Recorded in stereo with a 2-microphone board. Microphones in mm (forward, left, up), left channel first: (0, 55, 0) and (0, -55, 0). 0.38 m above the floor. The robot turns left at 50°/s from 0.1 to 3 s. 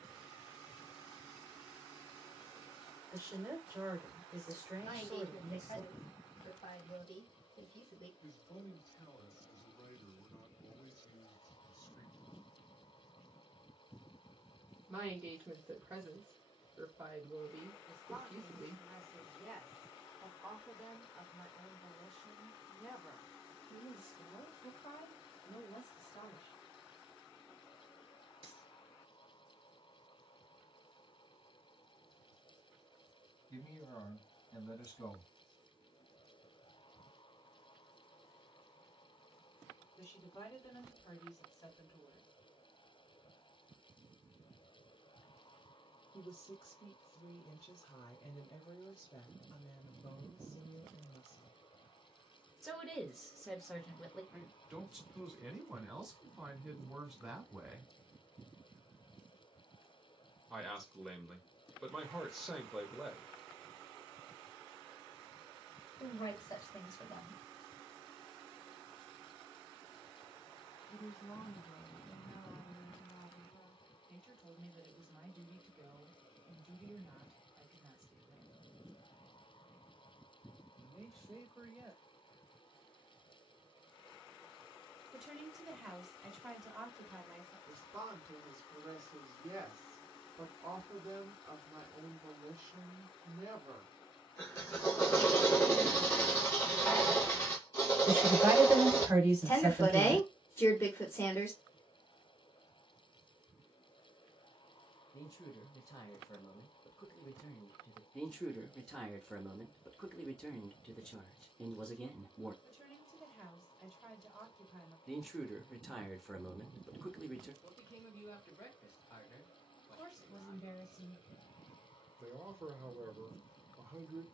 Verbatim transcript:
A Chinook jargon is a strange My sort of engagement with mixed. credits verifiability confusedly. His budding talents as a writer were not always used discreetly. My engagement with their presence, verifiability, is confusedly. Spontaneous message, yes, but offer them of my own volition, never. You mean Stella? I cried, no less astonished. Give me your arm and let us go. So she divided them into parties and set them to work. He was six feet three inches high and in every respect a man of bone, sinew, and muscle. So it is, said Sergeant Whitley. I don't suppose anyone else can find hidden worms that way. I asked lamely, but my heart sank like lead. Who writes such things for them? It was long ago, and now I learn to love her. Nature told me that it was my duty to go, and duty or not, I could not stay away. You may save her yet. Returning to the house, I tried to occupy myself. Respond to his caresses, yes, but offer them of my own volition, never. She divided them into parties and Tenderfoot, eh? Jeered Bigfoot Sanders. The intruder retired for a moment, but quickly returned to the the intruder retired for a moment, but quickly returned to the charge, and was again warned. Returning to the house, I tried to occupy my. The intruder retired for a moment, but quickly returned. What became of you after breakfast, partner? Of course, it was embarrassing. They offer, however, a hundred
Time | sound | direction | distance
3.1 | a woman speaking | 25° right (ahead or behind) | 1.2 m
4.8 | a woman speaking | 60° left (ahead or behind) | 2 m
8.2 | a man speaking | 40° left (ahead or behind) | 2.5 m
14.9 | a woman speaking | 15° right (ahead or behind) | 1.1 m
17.9 | a woman speaking | centre (ahead or behind) | 1.1 m
23.7 | a woman speaking | 45° left (ahead or behind) | 1.1 m
28.4 | a dropped coin | 65° left (ahead or behind) | 1.4 m
33.5 | a man speaking | 35° left (ahead or behind) | 2.5 m
40.0 | a woman speaking | 40° left (ahead or behind) | 2.5 m
46.1 | a woman speaking | 45° left (ahead or behind) | 1.1 m
52.6 | a woman speaking | centre (ahead or behind) | 1.0 m
54.3 | a man speaking | 5° right (ahead or behind) | 1.5 m
60.5 | a man speaking | centre (ahead or behind) | 1.0 m
66.0 | a woman speaking | 40° left (ahead or behind) | 1.9 m
70.9 | a woman speaking | 35° left (ahead or behind) | 3 m
74.1 | a woman speaking | 5° right (ahead or behind) | 1.5 m
80.8 | a man speaking | 5° right (ahead or behind) | 1.4 m
85.1 | a woman speaking | 5° right (ahead or behind) | 1.0 m
87.7 | a woman speaking | 30° right (ahead or behind) | 1.9 m
94.4 | a drill | 30° left (ahead or behind) | 1.9 m
98.1 | a woman speaking | 35° right (ahead or behind) | 1.1 m
99.5 | a woman speaking | 25° left (ahead or behind) | 1.0 m
105.1 | a man speaking | 35° left (ahead or behind) | 1.3 m
108.1 | a man speaking | 5° left (ahead or behind) | 0.8 m
112.6 | a woman speaking | centre (ahead or behind) | 1.7 m
115.1 | a man speaking | centre (ahead or behind) | 0.9 m
117.6 | a man speaking | 25° left (ahead or behind) | 1.3 m
119.8 | a woman speaking | 40° left (ahead or behind) | 1.7 m
122.2 | a man speaking | 25° right (ahead or behind) | 1.0 m